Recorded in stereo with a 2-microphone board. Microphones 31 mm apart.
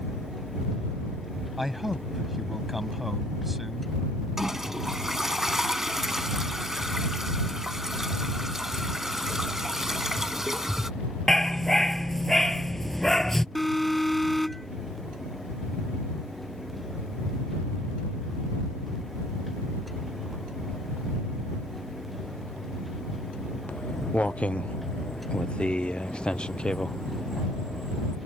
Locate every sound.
1.6 s a man speaking: 5° right (ahead or behind)
4.4 s a toilet flushing: 10° right (ahead or behind)
11.3 s a dog barking: 10° left (ahead or behind)
13.6 s an alarm: 5° left (ahead or behind)
23.7 s footsteps: 50° left (ahead or behind); by 28.2 s 20° left (ahead or behind)